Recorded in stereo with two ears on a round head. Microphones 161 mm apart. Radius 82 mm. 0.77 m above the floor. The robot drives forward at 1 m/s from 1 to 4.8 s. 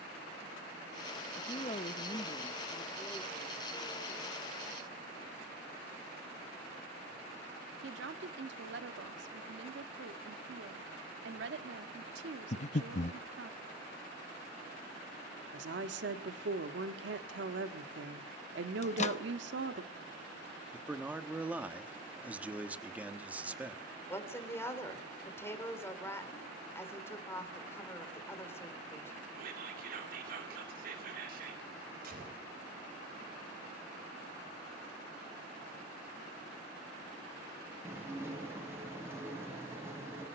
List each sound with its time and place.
1.4 s a woman speaking: 20° left (ahead or behind), 0.6 m; by 4.4 s 5° left (ahead or behind), 2.5 m
7.8 s a woman speaking: 65° right (ahead or behind), 1.3 m
12.5 s breathing: 40° left (ahead or behind), 0.6 m
15.5 s a woman speaking: 65° right (ahead or behind), 1.6 m
18.8 s a microwave: 40° left (ahead or behind), 0.9 m
20.7 s a man speaking: 10° right (ahead or behind), 1.3 m
24.1 s a woman speaking: 15° left (ahead or behind), 3.5 m
29.4 s whispering: 50° right (ahead or behind), 2.5 m
32.0 s a gunshot: 50° right (ahead or behind), 3.5 m
37.9 s dishes clattering: 15° right (ahead or behind), 3.5 m